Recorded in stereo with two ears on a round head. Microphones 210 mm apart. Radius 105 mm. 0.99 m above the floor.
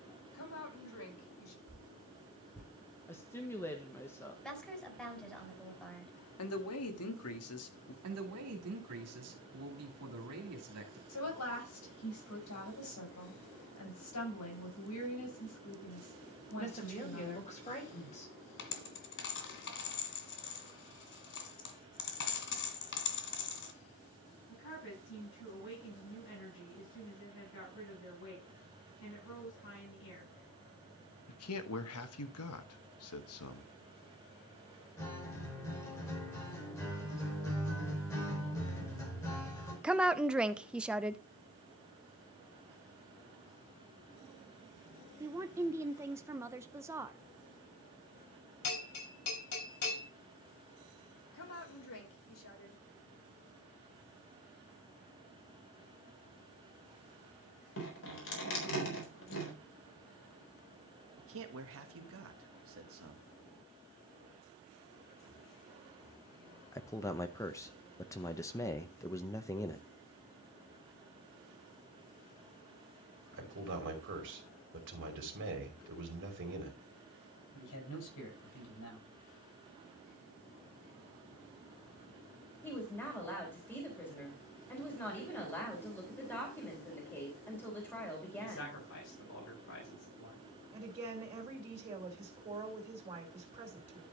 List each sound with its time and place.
0.3 s a woman speaking: 60° left (ahead or behind), 4.5 m
1.7 s a whoosh: 10° left (ahead or behind), 3.5 m
3.1 s a woman speaking: 10° left (ahead or behind), 1.0 m
4.4 s a woman speaking: 5° left (ahead or behind), 3.5 m
6.4 s a man speaking: 70° left (ahead or behind), 1.5 m
8.0 s a man speaking: 75° right (ahead or behind), 2.5 m
11.1 s a woman speaking: 70° left (ahead or behind), 6 m
16.6 s a woman speaking: 30° left (ahead or behind), 4.5 m
18.6 s a dropped coin: 55° left (ahead or behind), 2 m
24.5 s a woman speaking: 55° left (ahead or behind), 7 m
31.3 s a man speaking: 70° left (ahead or behind), 1.1 m
35.0 s a guitar: 15° left (ahead or behind), 4 m
39.8 s a woman speaking: 5° right (ahead or behind), 0.5 m
45.2 s a woman speaking: 10° right (ahead or behind), 0.5 m
48.6 s a bell: 75° left (ahead or behind), 4.5 m
51.3 s a woman speaking: 60° left (ahead or behind), 3.5 m
57.8 s dripping: 55° left (ahead or behind), 4 m
61.2 s a man speaking: 60° right (ahead or behind), 1.5 m
66.7 s a man speaking: 15° left (ahead or behind), 0.6 m
73.3 s a man speaking: 55° right (ahead or behind), 3 m
77.5 s a man speaking: 70° left (ahead or behind), 5.5 m
82.6 s a woman speaking: 10° left (ahead or behind), 3.5 m
88.4 s a man speaking: 55° left (ahead or behind), 4 m
90.7 s a woman speaking: 25° right (ahead or behind), 2.5 m